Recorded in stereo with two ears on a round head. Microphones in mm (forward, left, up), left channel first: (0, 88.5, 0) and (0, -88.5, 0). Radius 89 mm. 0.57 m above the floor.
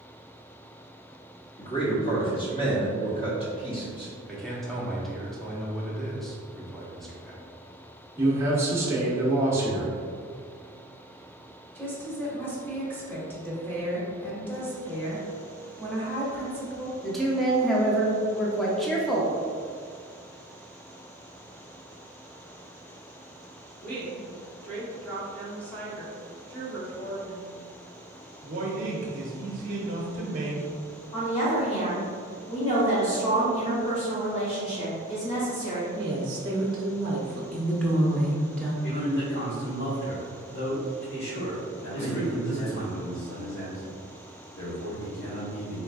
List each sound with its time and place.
1.6 s a man speaking: 25° left (ahead or behind), 1.4 m
4.3 s a man speaking: centre (ahead or behind), 0.8 m
8.2 s a man speaking: 15° right (ahead or behind), 0.9 m
11.8 s a woman speaking: 10° left (ahead or behind), 1.3 m
17.0 s a woman speaking: centre (ahead or behind), 0.7 m
23.8 s a woman speaking: 10° left (ahead or behind), 1.5 m
28.4 s a man speaking: 40° right (ahead or behind), 0.7 m
31.1 s a woman speaking: 35° left (ahead or behind), 1.7 m
35.9 s a woman speaking: 25° right (ahead or behind), 0.6 m
37.5 s a woman speaking: 5° left (ahead or behind), 0.9 m
38.8 s a man speaking: 55° left (ahead or behind), 1.9 m
41.8 s a man speaking: 45° left (ahead or behind), 1.6 m